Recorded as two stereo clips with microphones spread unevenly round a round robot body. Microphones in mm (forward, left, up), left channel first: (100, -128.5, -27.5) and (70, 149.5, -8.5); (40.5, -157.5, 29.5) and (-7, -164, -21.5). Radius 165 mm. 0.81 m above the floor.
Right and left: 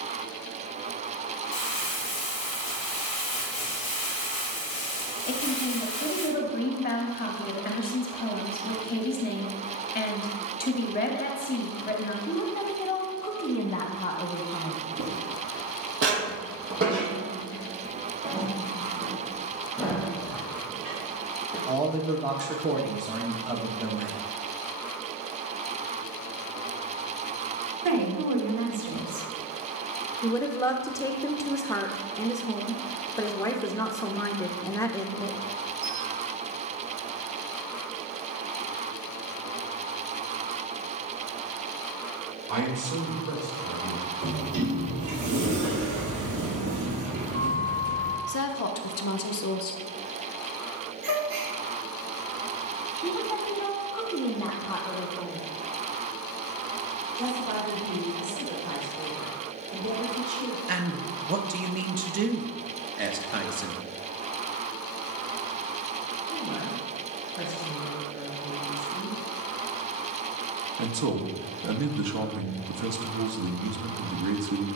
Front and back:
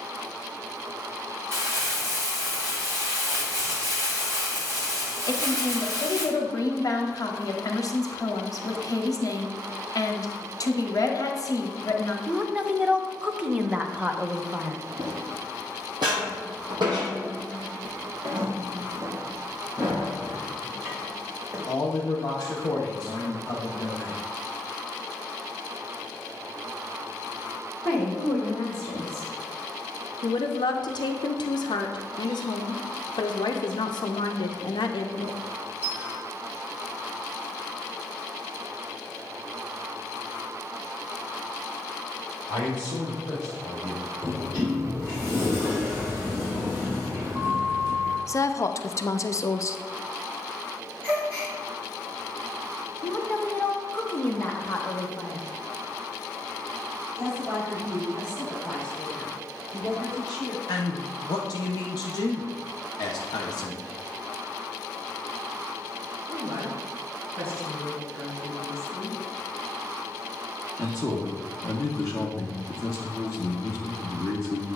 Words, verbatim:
It contained a pretty little green-bound copy of Emerson's poems with Katie's name and "To be read at sea" written on. You want nothing at all cooking in that pot over the fire. All Liverbox recordings are in the public domain. Pray, who are your masters? He would have loved to take them to his heart and his home, but his wife was not so minded, and that ended it. I am so impressed by you. Serve hot with tomato sauce. You would have been all cooking in that pot over there. Just about to be a sympathize for you, and never to cheer. And what do you mean to do? Asked Hyacinth. Humor? Questioned the Ein Zoll, ein Nebelschaumbling, gefesselt Hose und Muster und Rätsel.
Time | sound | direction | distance
1.5 | crumpling | 155° right | 2.5 m
5.3 | a woman speaking | 50° right | 1.2 m
12.3 | a woman speaking | 150° right | 0.8 m
15.0 | footsteps | 105° left | 1.4 m
21.7 | a man speaking | 55° left | 0.7 m
27.9 | a woman speaking | 80° left | 1.7 m
30.2 | a woman speaking | 10° right | 0.6 m
35.8 | a bell | 165° left | 1.0 m
42.5 | a man speaking | 85° left | 2.5 m
44.2 | a sliding door | 95° left | 2 m
48.3 | a woman speaking | 60° right | 0.7 m
51.0 | a gasp | 135° left | 1.9 m
53.0 | a woman speaking | 130° right | 0.9 m
57.2 | a woman speaking | 110° left | 2.5 m
60.7 | a man speaking | 55° left | 0.6 m
66.3 | a woman speaking | 175° right | 3 m
70.8 | a man speaking | 95° left | 0.8 m